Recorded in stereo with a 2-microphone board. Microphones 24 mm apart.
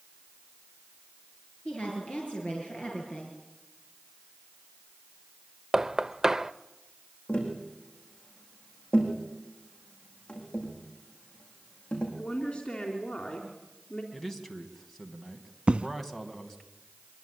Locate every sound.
1.6 s a woman speaking: 65° left (ahead or behind), 7.5 m; by 3.4 s 70° left (ahead or behind), 6 m
5.7 s knocking: 15° right (ahead or behind), 0.6 m
7.3 s tapping: 75° left (ahead or behind), 7.5 m
12.2 s a woman speaking: 55° left (ahead or behind), 3.5 m
14.1 s a man speaking: 15° left (ahead or behind), 3 m
15.7 s an explosion: 50° right (ahead or behind), 0.8 m